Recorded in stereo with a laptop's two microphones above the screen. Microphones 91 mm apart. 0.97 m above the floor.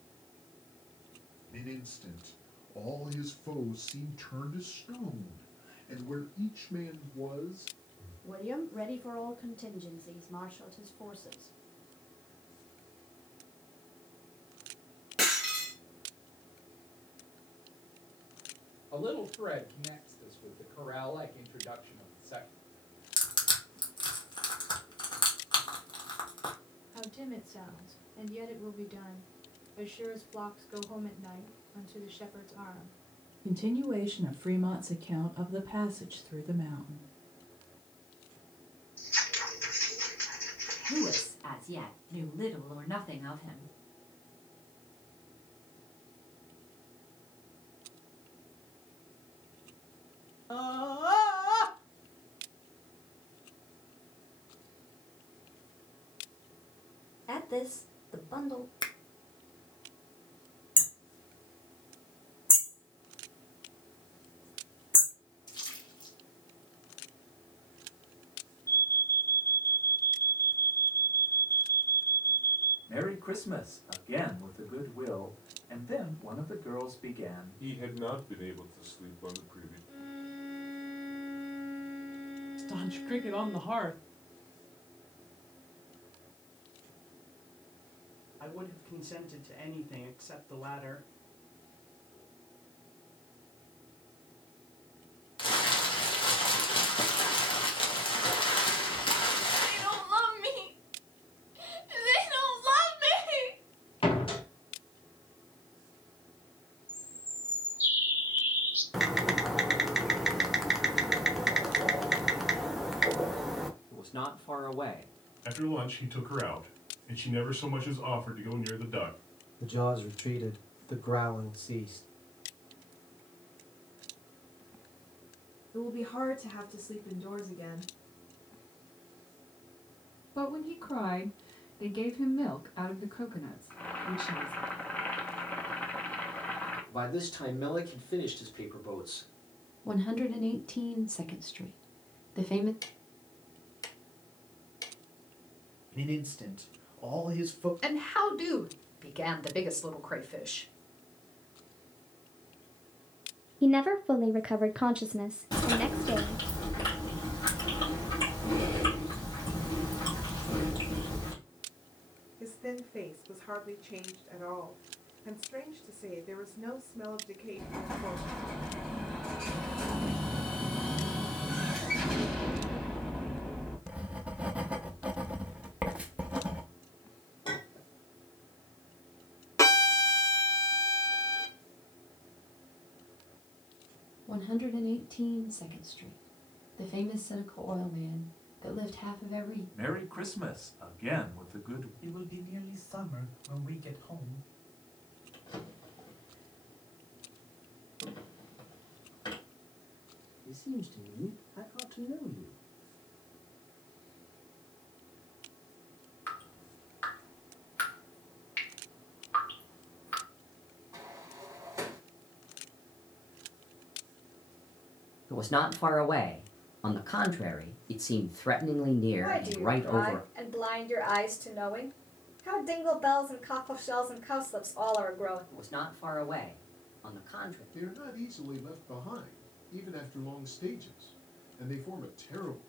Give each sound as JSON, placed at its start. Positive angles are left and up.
{"t": 1.5, "sound": "a man speaking", "side_deg": 10, "distance_m": 1.1}
{"t": 8.2, "sound": "a woman speaking", "side_deg": 15, "distance_m": 0.8}
{"t": 15.2, "sound": "breaking glass", "side_deg": 0, "distance_m": 2.5}
{"t": 18.9, "sound": "a woman speaking", "side_deg": 65, "distance_m": 1.7}
{"t": 23.2, "sound": "crushing", "side_deg": 60, "distance_m": 1.4}
{"t": 26.9, "sound": "a woman speaking", "side_deg": 5, "distance_m": 3.0}
{"t": 33.5, "sound": "a woman speaking", "side_deg": -35, "distance_m": 0.7}
{"t": 39.0, "sound": "scissors", "side_deg": 25, "distance_m": 2.5}
{"t": 40.9, "sound": "a woman speaking", "side_deg": 35, "distance_m": 1.9}
{"t": 50.5, "sound": "a scream", "side_deg": 45, "distance_m": 0.9}
{"t": 57.3, "sound": "a woman speaking", "side_deg": 40, "distance_m": 1.2}
{"t": 58.8, "sound": "a finger snap", "side_deg": 55, "distance_m": 0.5}
{"t": 60.8, "sound": "hammering", "side_deg": 25, "distance_m": 1.6}
{"t": 65.5, "sound": "a splash", "side_deg": 50, "distance_m": 1.3}
{"t": 68.7, "sound": "an alarm", "side_deg": 30, "distance_m": 0.8}
{"t": 72.9, "sound": "a man speaking", "side_deg": 30, "distance_m": 2.5}
{"t": 77.6, "sound": "a man speaking", "side_deg": 30, "distance_m": 1.5}
{"t": 79.9, "sound": "a violin", "side_deg": 5, "distance_m": 1.9}
{"t": 82.6, "sound": "a woman speaking", "side_deg": -5, "distance_m": 0.8}
{"t": 88.4, "sound": "a man speaking", "side_deg": 25, "distance_m": 1.2}
{"t": 95.4, "sound": "crumpling", "side_deg": 70, "distance_m": 1.3}
{"t": 99.6, "sound": "crying", "side_deg": -20, "distance_m": 1.2}
{"t": 104.0, "sound": "a door slam", "side_deg": 85, "distance_m": 1.1}
{"t": 106.9, "sound": "a bird", "side_deg": -20, "distance_m": 0.7}
{"t": 108.9, "sound": "typing on a keyboard", "side_deg": 0, "distance_m": 1.0}
{"t": 113.9, "sound": "a man speaking", "side_deg": 60, "distance_m": 0.7}
{"t": 115.5, "sound": "a man speaking", "side_deg": 25, "distance_m": 3.0}
{"t": 119.6, "sound": "a man speaking", "side_deg": 75, "distance_m": 1.3}
{"t": 125.7, "sound": "a woman speaking", "side_deg": 70, "distance_m": 1.4}
{"t": 130.3, "sound": "a woman speaking", "side_deg": 60, "distance_m": 1.4}
{"t": 133.7, "sound": "boiling", "side_deg": 15, "distance_m": 0.7}
{"t": 136.9, "sound": "a man speaking", "side_deg": 55, "distance_m": 2.0}
{"t": 139.8, "sound": "a woman speaking", "side_deg": 10, "distance_m": 0.9}
{"t": 142.8, "sound": "ticking", "side_deg": 45, "distance_m": 0.6}
{"t": 145.9, "sound": "a man speaking", "side_deg": -20, "distance_m": 0.9}
{"t": 147.8, "sound": "a woman speaking", "side_deg": 10, "distance_m": 1.6}
{"t": 153.6, "sound": "a woman speaking", "side_deg": -10, "distance_m": 0.5}
{"t": 155.5, "sound": "chewing", "side_deg": 50, "distance_m": 2.5}
{"t": 162.4, "sound": "a woman speaking", "side_deg": 0, "distance_m": 2.5}
{"t": 167.6, "sound": "an explosion", "side_deg": 5, "distance_m": 2.5}
{"t": 173.9, "sound": "writing", "side_deg": -15, "distance_m": 0.5}
{"t": 177.4, "sound": "a clink", "side_deg": 65, "distance_m": 1.5}
{"t": 179.6, "sound": "a violin", "side_deg": 35, "distance_m": 0.6}
{"t": 184.3, "sound": "a woman speaking", "side_deg": 55, "distance_m": 2.5}
{"t": 189.7, "sound": "a man speaking", "side_deg": 5, "distance_m": 2.0}
{"t": 192.0, "sound": "a man speaking", "side_deg": 35, "distance_m": 3.5}
{"t": 195.3, "sound": "a drawer", "side_deg": 55, "distance_m": 2.5}
{"t": 200.4, "sound": "a man speaking", "side_deg": 35, "distance_m": 2.5}
{"t": 206.3, "sound": "dripping", "side_deg": 20, "distance_m": 1.8}
{"t": 210.9, "sound": "a sliding door", "side_deg": -35, "distance_m": 1.0}
{"t": 215.3, "sound": "a man speaking", "side_deg": 40, "distance_m": 0.8}
{"t": 219.2, "sound": "a woman speaking", "side_deg": 25, "distance_m": 3.0}
{"t": 225.5, "sound": "a man speaking", "side_deg": 40, "distance_m": 2.0}
{"t": 227.7, "sound": "a man speaking", "side_deg": 40, "distance_m": 1.5}